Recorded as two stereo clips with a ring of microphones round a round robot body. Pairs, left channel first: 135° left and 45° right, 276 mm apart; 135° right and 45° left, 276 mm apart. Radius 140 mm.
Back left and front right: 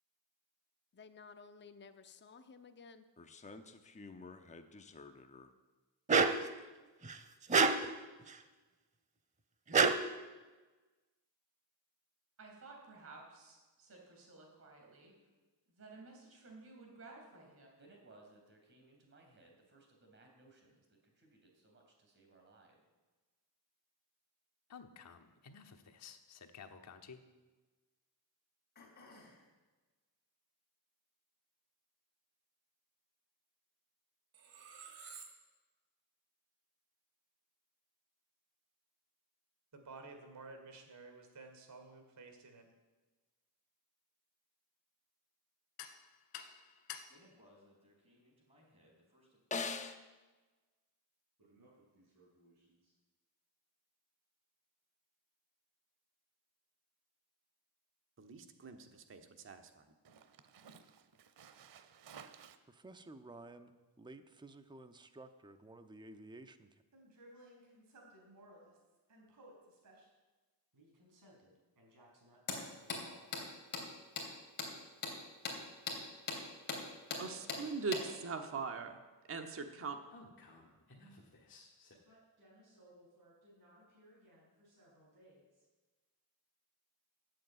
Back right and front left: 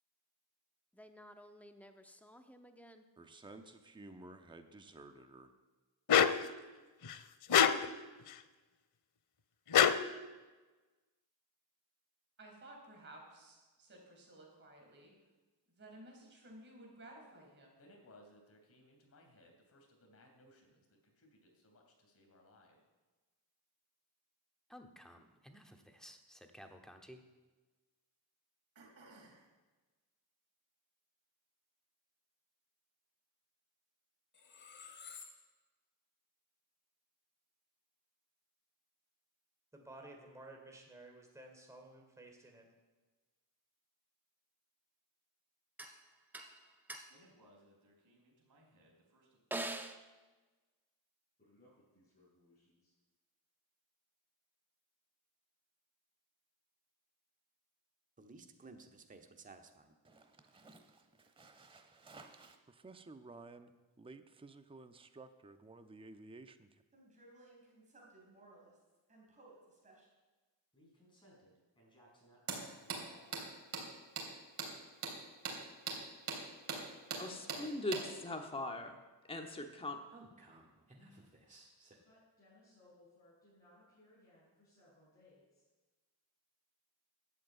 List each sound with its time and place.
0.9 s a woman speaking: 145° left, 0.8 m
3.2 s a man speaking: 100° left, 0.7 m
6.1 s a dog barking: 110° right, 0.6 m
12.4 s a woman speaking: 5° right, 4 m
17.8 s a man speaking: 95° right, 3 m
24.7 s a man speaking: 140° left, 1.1 m
28.8 s throat clearing: 80° left, 4 m
34.3 s cutlery clinking: 85° right, 1.7 m
39.7 s a man speaking: 35° right, 2.5 m
45.8 s ticking: 130° left, 1.3 m
47.1 s a man speaking: 25° left, 5 m
49.5 s a snare drum: 120° left, 0.7 m
51.4 s a man speaking: 75° right, 6 m
58.2 s a man speaking: 10° right, 1.2 m
60.0 s a zipper: 30° right, 0.8 m
62.7 s a man speaking: 5° left, 0.6 m
66.9 s a woman speaking: 20° right, 4 m
70.7 s a man speaking: 60° right, 4.5 m
72.5 s hammering: 85° left, 3 m
77.2 s a woman speaking: 70° right, 1.1 m
80.1 s a man speaking: 105° left, 1.6 m
82.0 s a woman speaking: 75° right, 6.5 m